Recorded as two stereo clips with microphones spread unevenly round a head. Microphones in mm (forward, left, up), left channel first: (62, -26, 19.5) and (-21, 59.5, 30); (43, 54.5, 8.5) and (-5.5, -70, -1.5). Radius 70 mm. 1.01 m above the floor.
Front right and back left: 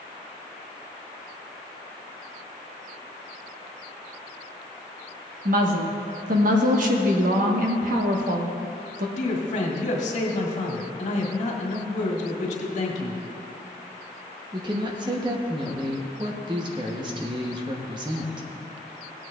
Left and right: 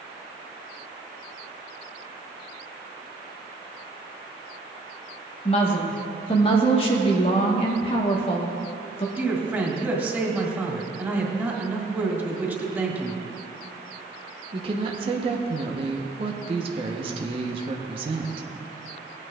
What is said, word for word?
Muzzle. The muzzle should be long and powerful. For, dear friend, you have saved my father, and I have not enough words with which to thank you. We cannot say definitely what these various T As represent.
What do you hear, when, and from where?
5.5 s a woman speaking: 125° left, 1.4 m
9.2 s a man speaking: 40° right, 1.9 m
14.5 s a woman speaking: 165° right, 0.9 m